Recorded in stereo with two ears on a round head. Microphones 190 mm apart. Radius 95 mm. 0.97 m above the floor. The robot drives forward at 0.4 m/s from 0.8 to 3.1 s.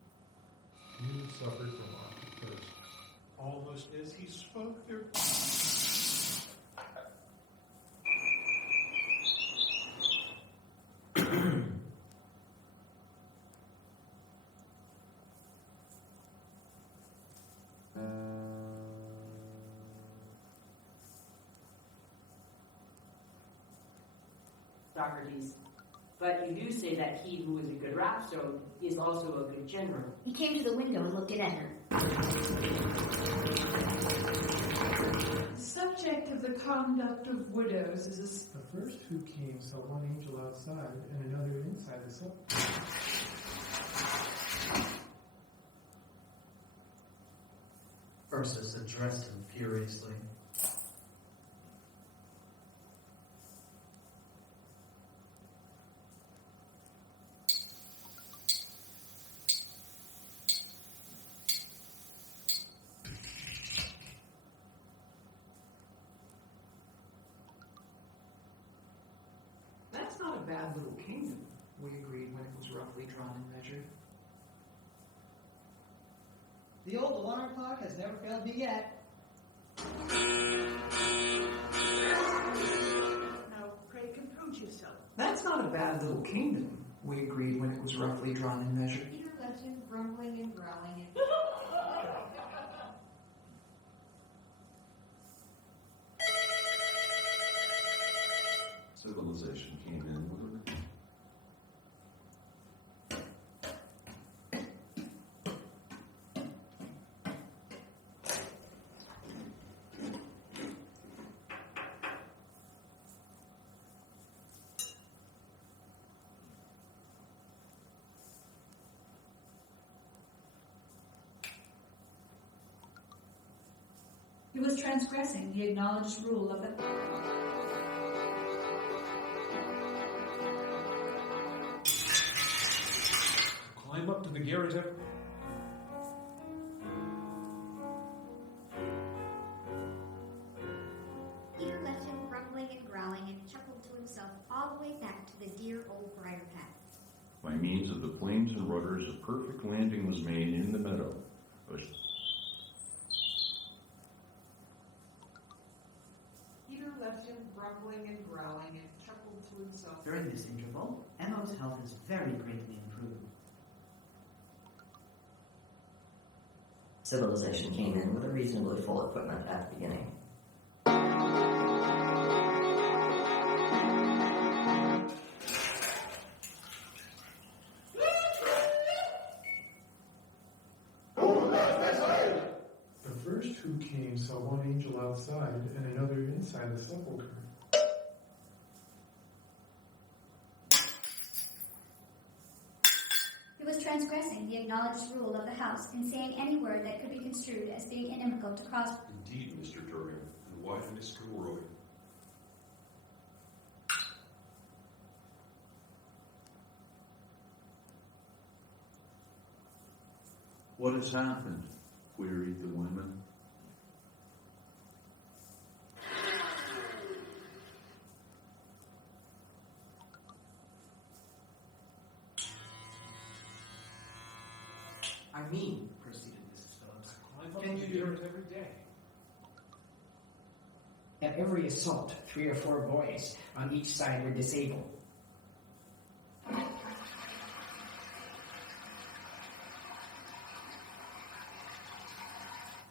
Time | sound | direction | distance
1.0 | a man speaking | 55° right (ahead or behind) | 0.7 m
3.4 | a man speaking | 80° left | 2.0 m
5.1 | frying | centre (ahead or behind) | 1.2 m
6.5 | crushing | 10° right (ahead or behind) | 1.6 m
8.1 | a bird | 60° left (ahead or behind) | 1.3 m
11.2 | throat clearing | 30° left (ahead or behind) | 0.8 m
17.9 | a guitar | 40° left (ahead or behind) | 0.7 m
24.9 | a man speaking | 75° left (ahead or behind) | 2 m
30.2 | a woman speaking | 10° left (ahead or behind) | 1.0 m
31.9 | boiling | 80° right | 0.6 m
35.5 | a woman speaking | 75° left (ahead or behind) | 2.0 m
38.5 | a man speaking | 40° right (ahead or behind) | 1.1 m
42.5 | crumpling | 80° left | 2 m
48.3 | a man speaking | 75° left (ahead or behind) | 2 m
50.5 | a dropped coin | 10° left (ahead or behind) | 1.2 m
57.5 | ticking | 50° right (ahead or behind) | 0.7 m
63.0 | scissors | 10° right (ahead or behind) | 1.1 m
69.9 | a woman speaking | 45° right (ahead or behind) | 1.0 m
76.8 | a woman speaking | 15° right (ahead or behind) | 1.3 m
79.8 | an alarm | 5° right (ahead or behind) | 1.3 m
83.5 | a woman speaking | 55° left (ahead or behind) | 0.8 m
85.2 | a woman speaking | 15° left (ahead or behind) | 1.0 m
89.1 | a woman speaking | 60° left (ahead or behind) | 2.0 m
91.2 | laughter | 35° left (ahead or behind) | 1.2 m
96.2 | a ringtone | 65° left (ahead or behind) | 1.8 m
99.0 | a man speaking | 60° left (ahead or behind) | 1.8 m
100.7 | a thud | 35° right (ahead or behind) | 0.6 m
103.1 | running footsteps | 40° right (ahead or behind) | 1.2 m
108.2 | chewing | 30° left (ahead or behind) | 0.8 m
111.5 | knocking | 75° left (ahead or behind) | 2.0 m
114.8 | dishes clattering | 65° left (ahead or behind) | 1.0 m
121.4 | a finger snap | 65° left (ahead or behind) | 1.0 m
124.5 | a woman speaking | 25° left (ahead or behind) | 1.2 m
126.8 | a piano | 20° left (ahead or behind) | 1.3 m
131.8 | a chime | 30° right (ahead or behind) | 0.8 m
133.6 | a man speaking | 25° left (ahead or behind) | 0.6 m
135.0 | a piano | 60° left (ahead or behind) | 2 m
141.6 | a woman speaking | 55° right (ahead or behind) | 0.6 m
147.4 | a man speaking | 10° right (ahead or behind) | 0.5 m
151.9 | a bird | 65° left (ahead or behind) | 0.6 m
156.7 | a woman speaking | 30° left (ahead or behind) | 1.7 m
160.1 | a man speaking | 80° left | 1.1 m
167.1 | a man speaking | 30° left (ahead or behind) | 1.0 m
170.9 | a piano | 20° left (ahead or behind) | 0.6 m
175.1 | cutlery clinking | 65° left (ahead or behind) | 0.8 m
177.9 | a scream | 50° left (ahead or behind) | 2 m
179.4 | a microwave | 20° left (ahead or behind) | 0.5 m
181.2 | a shout | 20° left (ahead or behind) | 0.7 m
183.0 | a man speaking | 45° left (ahead or behind) | 1.8 m
187.7 | a cowbell | 5° left (ahead or behind) | 0.5 m
190.7 | breaking glass | 25° left (ahead or behind) | 1.0 m
193.6 | a woman speaking | 35° left (ahead or behind) | 0.9 m
199.1 | a man speaking | 50° left (ahead or behind) | 1.1 m
203.9 | dripping | 60° left (ahead or behind) | 1.2 m
210.8 | a man speaking | 15° left (ahead or behind) | 1.3 m
216.0 | a blender | 70° left (ahead or behind) | 2 m
222.4 | a buzzer | 10° right (ahead or behind) | 1.7 m
225.3 | a man speaking | 50° left (ahead or behind) | 1.0 m
227.1 | a man speaking | 80° left | 1.5 m
231.2 | a man speaking | 45° left (ahead or behind) | 2 m
236.4 | a toilet flushing | 85° left | 1.8 m